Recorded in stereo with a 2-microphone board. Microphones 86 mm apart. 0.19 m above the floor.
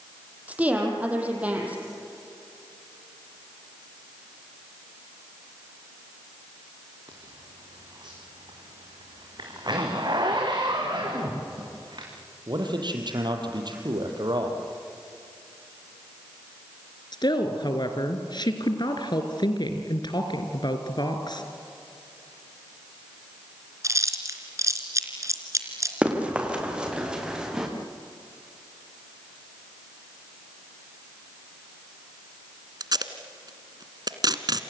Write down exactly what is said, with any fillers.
Still, others advanced. What if it should turn out to be true after all? Still, however, she could not help thinking and talking about the box.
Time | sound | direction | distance
0.5 | a woman speaking | 15° right (ahead or behind) | 6.5 m
7.1 | a zipper | 60° right (ahead or behind) | 5.5 m
12.5 | a man speaking | 65° right (ahead or behind) | 5 m
17.1 | a woman speaking | 60° left (ahead or behind) | 3.5 m
23.8 | chewing | 40° right (ahead or behind) | 3 m
26.0 | running footsteps | 15° right (ahead or behind) | 5.5 m
32.8 | tape being pulled | 55° right (ahead or behind) | 1.6 m